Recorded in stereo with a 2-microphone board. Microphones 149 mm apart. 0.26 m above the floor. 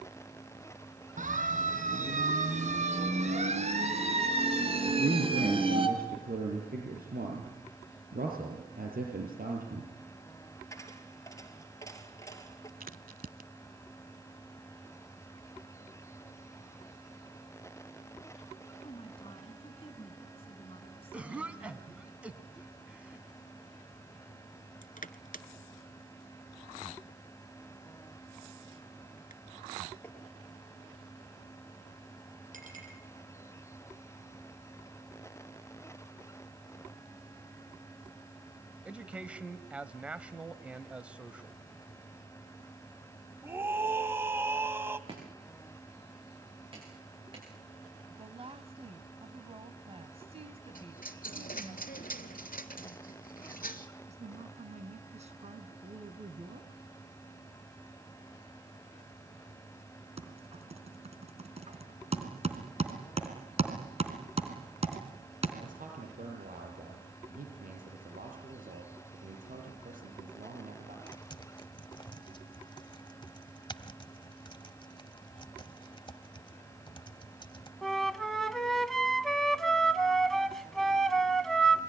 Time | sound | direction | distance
1.2 | a siren | 65° right (ahead or behind) | 3 m
4.9 | a man speaking | 80° right | 5.5 m
10.7 | a dropped coin | 20° left (ahead or behind) | 2.5 m
12.8 | a crack | 75° right (ahead or behind) | 0.6 m
18.8 | a woman speaking | 40° left (ahead or behind) | 3.5 m
21.1 | a cough | 10° right (ahead or behind) | 1.9 m
24.8 | crushing | 65° left (ahead or behind) | 1.2 m
30.0 | tapping | 15° left (ahead or behind) | 5.5 m
32.5 | a clink | 65° right (ahead or behind) | 7 m
38.9 | a man speaking | 10° right (ahead or behind) | 1.0 m
43.4 | a scream | 15° right (ahead or behind) | 1.4 m
45.1 | chopping | 35° right (ahead or behind) | 8 m
48.1 | a woman speaking | 40° right (ahead or behind) | 1.5 m
50.8 | a dropped coin | 75° left (ahead or behind) | 1.4 m
54.1 | a woman speaking | 50° right (ahead or behind) | 2.5 m
60.2 | typing on a keyboard | 45° right (ahead or behind) | 3 m
65.6 | a man speaking | 65° right (ahead or behind) | 6.5 m
71.1 | typing on a keyboard | 30° left (ahead or behind) | 1.0 m
77.8 | a flute | 5° left (ahead or behind) | 1.0 m